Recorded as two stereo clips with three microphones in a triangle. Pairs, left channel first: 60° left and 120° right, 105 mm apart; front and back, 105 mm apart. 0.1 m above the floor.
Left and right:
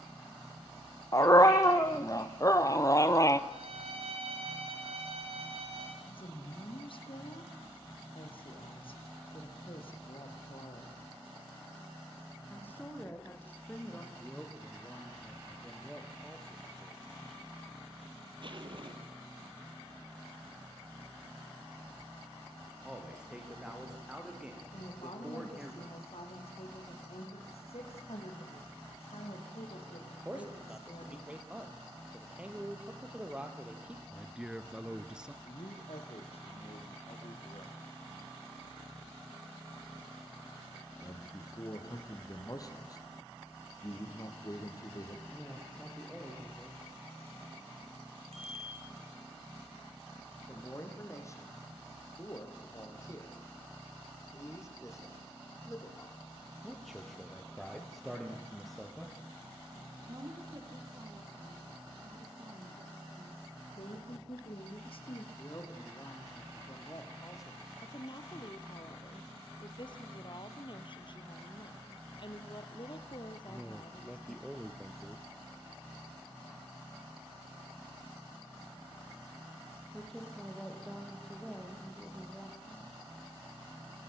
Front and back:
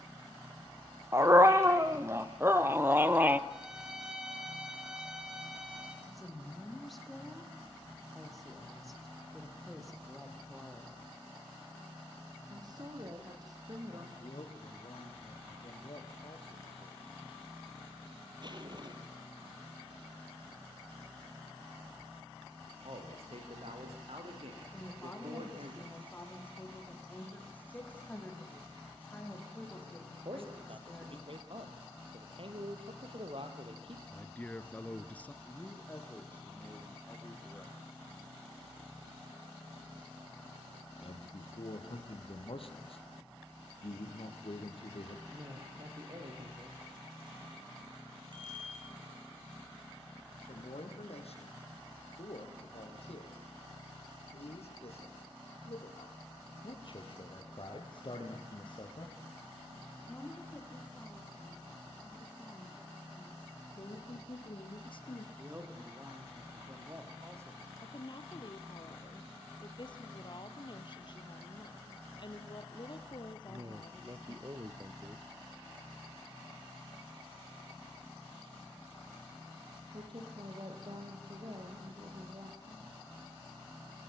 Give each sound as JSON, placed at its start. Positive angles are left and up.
{"t": 1.1, "sound": "a dog barking", "azimuth_deg": 115, "distance_m": 2.5}
{"t": 3.5, "sound": "a violin", "azimuth_deg": -95, "distance_m": 4.0}
{"t": 6.0, "sound": "a woman speaking", "azimuth_deg": 90, "distance_m": 4.5}
{"t": 12.5, "sound": "a woman speaking", "azimuth_deg": 130, "distance_m": 4.5}
{"t": 14.2, "sound": "a man speaking", "azimuth_deg": -25, "distance_m": 3.5}
{"t": 18.4, "sound": "a zipper", "azimuth_deg": -145, "distance_m": 3.0}
{"t": 22.9, "sound": "a man speaking", "azimuth_deg": 155, "distance_m": 6.5}
{"t": 24.7, "sound": "a woman speaking", "azimuth_deg": 75, "distance_m": 6.5}
{"t": 30.2, "sound": "a man speaking", "azimuth_deg": 165, "distance_m": 3.0}
{"t": 34.1, "sound": "a man speaking", "azimuth_deg": -50, "distance_m": 1.2}
{"t": 35.5, "sound": "a man speaking", "azimuth_deg": 70, "distance_m": 3.5}
{"t": 41.0, "sound": "a man speaking", "azimuth_deg": 10, "distance_m": 3.5}
{"t": 45.3, "sound": "a man speaking", "azimuth_deg": 145, "distance_m": 4.0}
{"t": 48.3, "sound": "a bicycle bell", "azimuth_deg": -140, "distance_m": 6.5}
{"t": 50.5, "sound": "a man speaking", "azimuth_deg": 0, "distance_m": 5.5}
{"t": 56.6, "sound": "a man speaking", "azimuth_deg": -30, "distance_m": 3.0}
{"t": 60.1, "sound": "a woman speaking", "azimuth_deg": -75, "distance_m": 4.0}
{"t": 63.8, "sound": "a woman speaking", "azimuth_deg": 35, "distance_m": 4.5}
{"t": 65.4, "sound": "a man speaking", "azimuth_deg": 115, "distance_m": 4.0}
{"t": 67.8, "sound": "a woman speaking", "azimuth_deg": 30, "distance_m": 2.0}
{"t": 73.5, "sound": "a man speaking", "azimuth_deg": 150, "distance_m": 1.4}
{"t": 79.9, "sound": "a woman speaking", "azimuth_deg": 145, "distance_m": 3.5}